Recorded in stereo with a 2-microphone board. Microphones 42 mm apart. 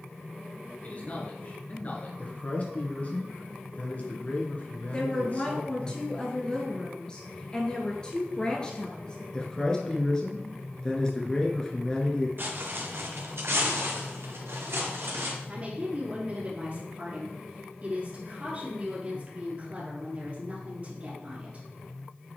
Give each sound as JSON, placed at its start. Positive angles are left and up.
{"t": 0.8, "sound": "a man speaking", "side_deg": 35, "distance_m": 2.5}
{"t": 2.2, "sound": "a man speaking", "side_deg": 40, "distance_m": 2.0}
{"t": 4.9, "sound": "a woman speaking", "side_deg": 25, "distance_m": 1.8}
{"t": 9.3, "sound": "a man speaking", "side_deg": 15, "distance_m": 1.9}
{"t": 12.4, "sound": "footsteps", "side_deg": -55, "distance_m": 2.0}
{"t": 15.4, "sound": "a woman speaking", "side_deg": -35, "distance_m": 4.0}